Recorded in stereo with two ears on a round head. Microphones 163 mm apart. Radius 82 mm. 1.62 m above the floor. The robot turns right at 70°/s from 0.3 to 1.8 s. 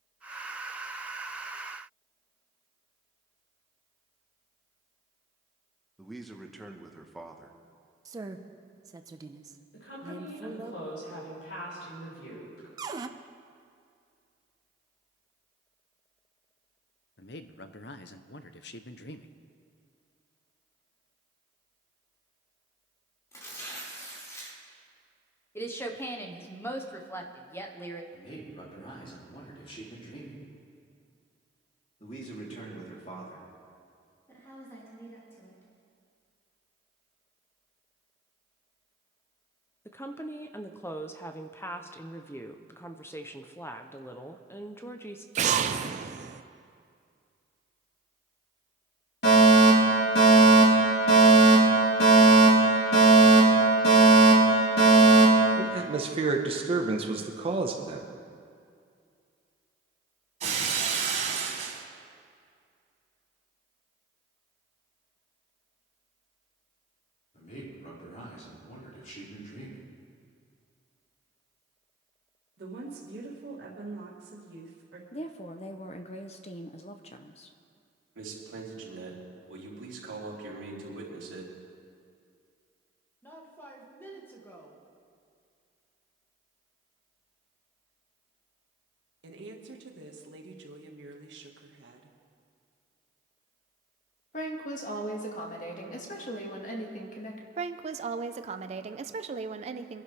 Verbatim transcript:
Louisa returned with her father. Sir, said Sardinus, the company of the clothes having passed in review. The maiden rubbed her eyes and wondered if she had been dreaming. It is Chopin in his most reflective yet lyric. The maiden rubbed her eyes and wondered if she had been dreaming. Louisa returned with her father. But how was I to lead up to it? The company and the clothes having passed in review, the conversation flagged a little, and Georgie's... Atmospheric disturbance was the cause of that. The maiden rubbed her eyes and wondered if she'd been dreaming. The once beautiful ebon locks of youth are... Therefore, they were in great esteem as love charms. Miss Plantagenet, will you please call up your maid to witness it? Not five minutes ago. In answer to this, Lady Julia merely shook her head. Frank was always accommodating, especially when anything connected. Frank was always accommodating, especially when anything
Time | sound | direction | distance
6.0 | a man speaking | centre (ahead or behind) | 1.2 m
8.1 | a woman speaking | 20° right (ahead or behind) | 0.9 m
9.7 | a woman speaking | 75° left (ahead or behind) | 6 m
12.8 | a cupboard door | 20° right (ahead or behind) | 0.6 m
17.2 | a man speaking | 65° left (ahead or behind) | 0.7 m
23.3 | tearing paper | 20° left (ahead or behind) | 2.5 m
25.6 | a woman speaking | 15° left (ahead or behind) | 1.2 m
28.1 | a man speaking | 30° left (ahead or behind) | 3 m
32.0 | a man speaking | 40° left (ahead or behind) | 3.5 m
34.3 | a woman speaking | 15° left (ahead or behind) | 3 m
39.9 | a woman speaking | 15° left (ahead or behind) | 0.6 m
45.4 | an explosion | 40° right (ahead or behind) | 0.7 m
49.2 | a fire alarm | 60° left (ahead or behind) | 4 m
55.6 | a man speaking | 35° right (ahead or behind) | 1.2 m
60.4 | breaking glass | 40° right (ahead or behind) | 2 m
67.3 | a man speaking | 50° left (ahead or behind) | 5.5 m
72.6 | a woman speaking | 65° right (ahead or behind) | 2.5 m
75.1 | a woman speaking | 35° left (ahead or behind) | 0.7 m
78.2 | a man speaking | 85° right | 4 m
83.2 | a woman speaking | 10° left (ahead or behind) | 2.5 m
89.2 | a woman speaking | 70° right (ahead or behind) | 1.7 m
94.3 | a woman speaking | 45° left (ahead or behind) | 1.8 m
97.6 | a woman speaking | 35° right (ahead or behind) | 0.8 m